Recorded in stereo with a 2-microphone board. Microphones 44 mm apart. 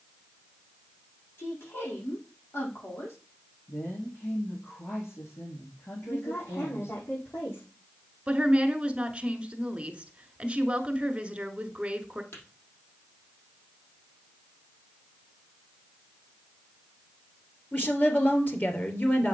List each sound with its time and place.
1.4 s a woman speaking: 60° left (ahead or behind), 5 m
3.7 s a woman speaking: 65° left (ahead or behind), 4.5 m
6.0 s a woman speaking: 60° left (ahead or behind), 6 m
8.3 s a woman speaking: 25° right (ahead or behind), 1.4 m
12.3 s tapping: 60° left (ahead or behind), 5.5 m
17.7 s a woman speaking: 40° left (ahead or behind), 2.5 m